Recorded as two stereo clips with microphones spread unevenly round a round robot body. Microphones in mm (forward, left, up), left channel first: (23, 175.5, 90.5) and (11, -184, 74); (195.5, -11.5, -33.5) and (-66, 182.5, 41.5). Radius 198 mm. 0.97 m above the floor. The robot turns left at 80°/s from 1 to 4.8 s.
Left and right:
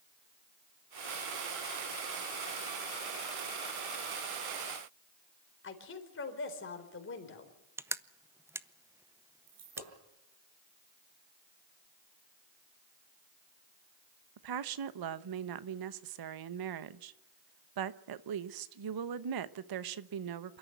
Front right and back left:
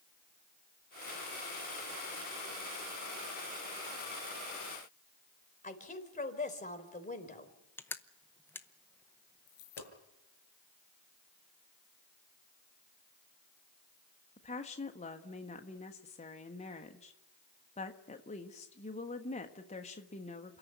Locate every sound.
5.6 s a woman speaking: 30° left, 4.5 m
7.8 s crushing: 30° right, 0.7 m
9.5 s a dropped coin: 60° right, 6.5 m
14.4 s a woman speaking: 100° right, 1.2 m